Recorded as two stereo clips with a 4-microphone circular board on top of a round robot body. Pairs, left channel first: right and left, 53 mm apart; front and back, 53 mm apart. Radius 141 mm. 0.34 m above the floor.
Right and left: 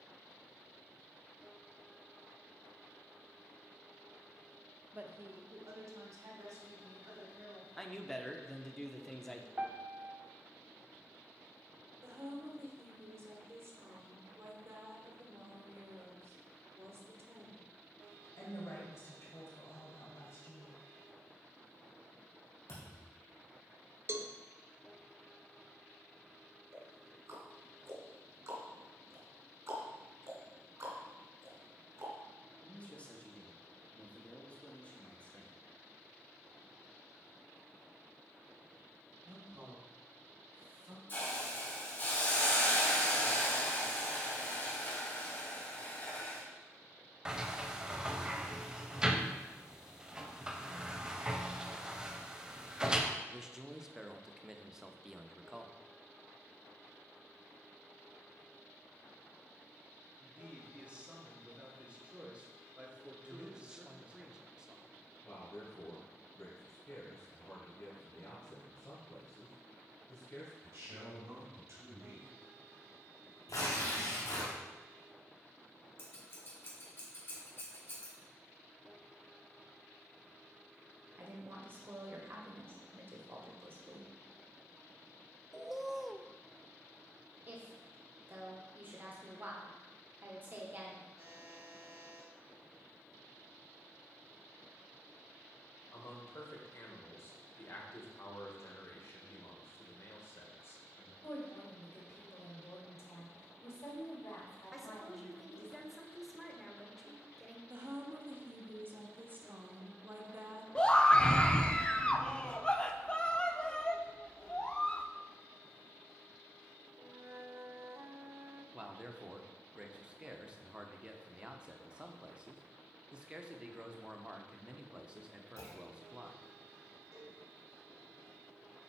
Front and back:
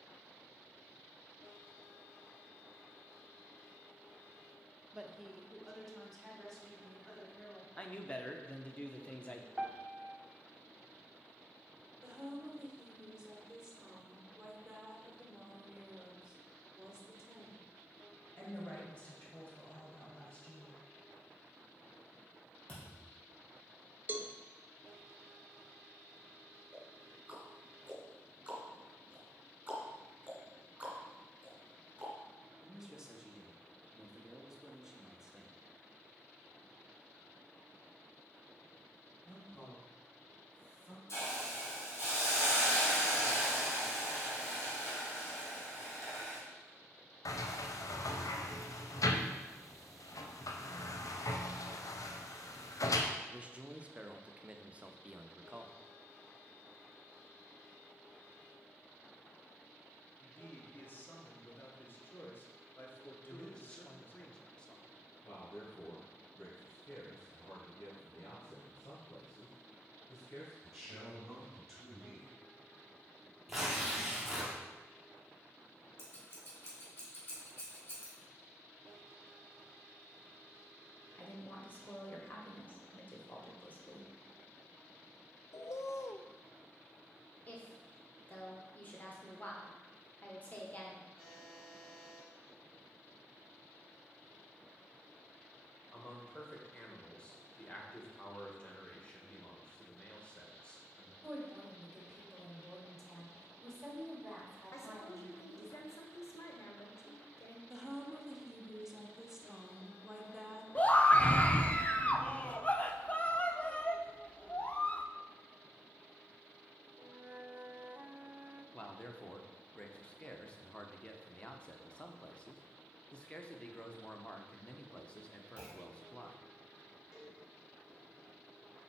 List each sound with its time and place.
4.9 s a woman speaking: 115° left, 0.9 m; by 7.7 s 85° left, 4 m
7.8 s a man speaking: 15° right, 1.1 m
9.6 s a piano: 105° left, 1.4 m
12.0 s a woman speaking: 105° left, 1.9 m
18.4 s a woman speaking: 65° right, 3 m
22.7 s a thud: 60° right, 2.5 m
24.1 s a cowbell: 130° left, 0.6 m
26.7 s ticking: 115° left, 2.5 m
32.6 s a man speaking: 115° right, 1.3 m
39.2 s a man speaking: 45° left, 3.5 m
41.1 s a hiss: 40° right, 3 m
47.2 s a sliding door: 15° left, 0.6 m
53.3 s a man speaking: 155° left, 0.9 m
60.2 s a man speaking: 30° left, 1.8 m
63.3 s a man speaking: 40° left, 1.1 m
65.2 s a man speaking: 40° right, 2.5 m
70.6 s a man speaking: 95° left, 2.5 m
73.5 s tearing paper: 95° right, 2.5 m
76.0 s scissors: 45° right, 3.5 m
81.2 s a woman speaking: 50° left, 2.0 m
85.5 s a bird: 5° left, 0.5 m
87.5 s a woman speaking: 50° left, 1.3 m
91.2 s a buzzer: 100° left, 3.5 m
95.9 s a man speaking: 65° right, 1.9 m
101.2 s a woman speaking: 85° right, 2.5 m
104.7 s a woman speaking: straight ahead, 1.6 m
107.7 s a woman speaking: 105° left, 1.5 m
110.8 s a scream: 35° right, 0.9 m
117.0 s a flute: 125° left, 0.5 m
118.7 s a man speaking: 40° left, 1.0 m
125.6 s a clunk: 110° right, 1.6 m
127.1 s a cowbell: 100° left, 3 m